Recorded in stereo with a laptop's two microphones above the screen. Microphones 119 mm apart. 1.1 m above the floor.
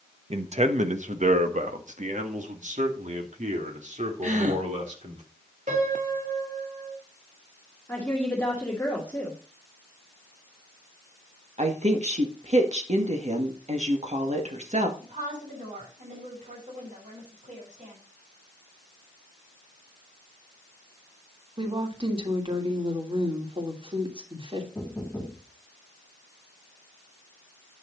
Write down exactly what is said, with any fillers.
In ten minutes or thereabouts, the animals would certainly appear in a circle more or less confined. I hear you've adopted a girl, too. I think she pitched into him, as you call it, herself. Paused at the door and then moved towards the window where Missus Clear was standing. We walked into a dirty little room full of flutes and fiddles.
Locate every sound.
0.3 s a man speaking: 55° right (ahead or behind), 1.0 m; by 5.2 s 70° right (ahead or behind), 3.5 m
4.2 s a gasp: 75° right (ahead or behind), 1.4 m
5.7 s a piano: 75° right (ahead or behind), 3.5 m
7.9 s a woman speaking: 15° left (ahead or behind), 2.5 m
11.6 s a woman speaking: 65° right (ahead or behind), 2.0 m
15.0 s a woman speaking: 80° right, 7 m
21.6 s a woman speaking: 45° right (ahead or behind), 3 m
24.8 s knocking: centre (ahead or behind), 1.8 m